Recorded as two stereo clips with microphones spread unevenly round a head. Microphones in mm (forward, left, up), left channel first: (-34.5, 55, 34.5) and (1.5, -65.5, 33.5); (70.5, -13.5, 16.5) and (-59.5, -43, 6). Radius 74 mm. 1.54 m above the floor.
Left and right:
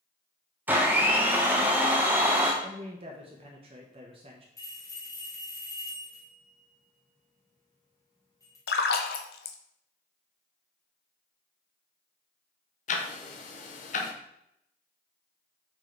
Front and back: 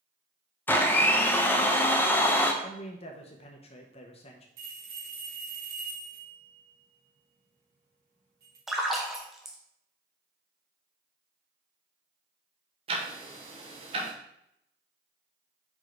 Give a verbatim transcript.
In the endeavour to penetrate their ascension.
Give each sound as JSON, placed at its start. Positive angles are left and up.
{"t": 0.7, "sound": "a blender", "azimuth_deg": -15, "distance_m": 0.6}
{"t": 2.6, "sound": "a man speaking", "azimuth_deg": -25, "distance_m": 0.9}
{"t": 4.6, "sound": "a bell", "azimuth_deg": 170, "distance_m": 1.9}
{"t": 8.7, "sound": "a splash", "azimuth_deg": 100, "distance_m": 0.7}
{"t": 12.9, "sound": "ticking", "azimuth_deg": 135, "distance_m": 1.0}